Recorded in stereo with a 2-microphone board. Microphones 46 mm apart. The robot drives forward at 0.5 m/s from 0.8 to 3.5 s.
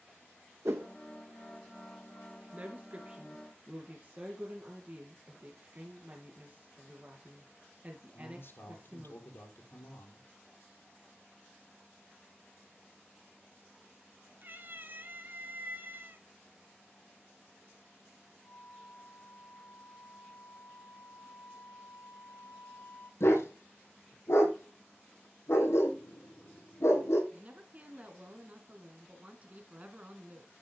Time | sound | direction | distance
0.7 | a whoosh | 80° right | 1.5 m
2.5 | a woman speaking | 45° right (ahead or behind) | 2 m
8.1 | a man speaking | 55° left (ahead or behind) | 3.5 m
14.4 | a cat meowing | 45° right (ahead or behind) | 1.4 m
18.4 | a flute | 75° left (ahead or behind) | 4.5 m
23.2 | a dog barking | 75° left (ahead or behind) | 3 m
27.3 | a woman speaking | 30° right (ahead or behind) | 1.9 m